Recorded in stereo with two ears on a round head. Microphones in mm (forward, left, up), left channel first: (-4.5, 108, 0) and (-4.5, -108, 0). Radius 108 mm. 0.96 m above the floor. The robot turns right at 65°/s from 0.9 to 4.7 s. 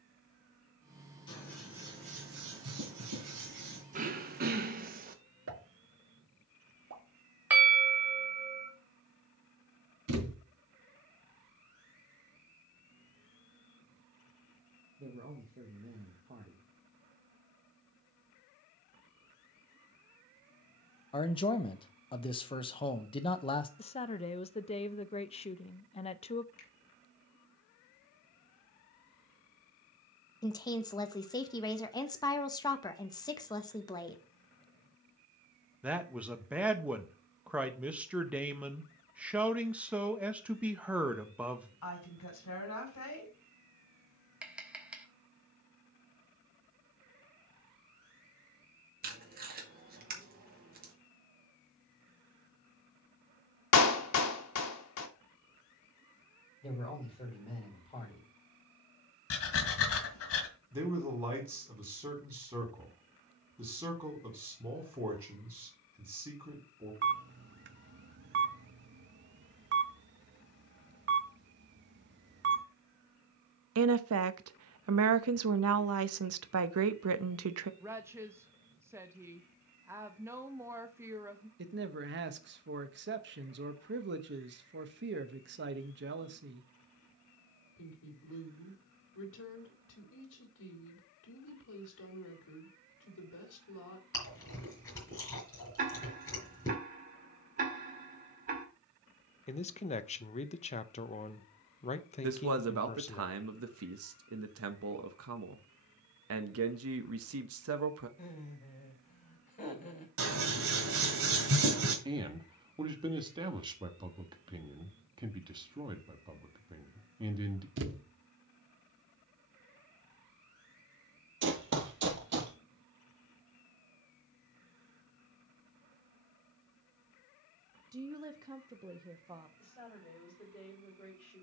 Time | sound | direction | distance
1.3 | scissors | 160° left | 3.5 m
3.9 | throat clearing | 120° right | 1.0 m
5.5 | a pop | 65° right (ahead or behind) | 1.8 m
7.5 | a bell | 5° right (ahead or behind) | 2 m
10.1 | a thud | 75° right (ahead or behind) | 3 m
15.0 | a man speaking | 35° right (ahead or behind) | 1.2 m
21.1 | a man speaking | 20° left (ahead or behind) | 0.7 m
23.8 | a woman speaking | 25° left (ahead or behind) | 0.5 m
26.6 | a finger snap | 75° left (ahead or behind) | 3 m
30.4 | a woman speaking | 15° left (ahead or behind) | 1.0 m
35.8 | a man speaking | 5° right (ahead or behind) | 1.0 m
41.8 | a woman speaking | 70° left (ahead or behind) | 4 m
44.4 | tapping | 5° right (ahead or behind) | 1.2 m
49.0 | tape being pulled | 40° right (ahead or behind) | 2.0 m
53.7 | a clap | 75° left (ahead or behind) | 1.8 m
56.6 | a man speaking | 25° left (ahead or behind) | 3.5 m
59.3 | breathing | 60° left (ahead or behind) | 1.8 m
60.7 | a man speaking | 20° right (ahead or behind) | 2.5 m
67.0 | a camera shutter | 45° right (ahead or behind) | 0.9 m
73.8 | a woman speaking | 65° right (ahead or behind) | 0.7 m
77.8 | a woman speaking | 10° right (ahead or behind) | 1.0 m
81.6 | a man speaking | 50° right (ahead or behind) | 1.0 m
87.8 | a woman speaking | 60° left (ahead or behind) | 3.5 m
94.1 | chewing | 15° left (ahead or behind) | 4.5 m
95.8 | ticking | 35° right (ahead or behind) | 1.9 m
99.5 | a man speaking | 30° left (ahead or behind) | 0.6 m
102.2 | a man speaking | 65° right (ahead or behind) | 1.0 m
108.2 | laughter | 35° left (ahead or behind) | 4 m
110.2 | scissors | 60° right (ahead or behind) | 2 m
112.0 | a man speaking | 20° right (ahead or behind) | 1.2 m
117.8 | a thud | 50° right (ahead or behind) | 0.9 m
121.4 | running footsteps | 50° right (ahead or behind) | 1.5 m
127.9 | a woman speaking | 15° right (ahead or behind) | 0.7 m
129.6 | a woman speaking | 20° left (ahead or behind) | 4 m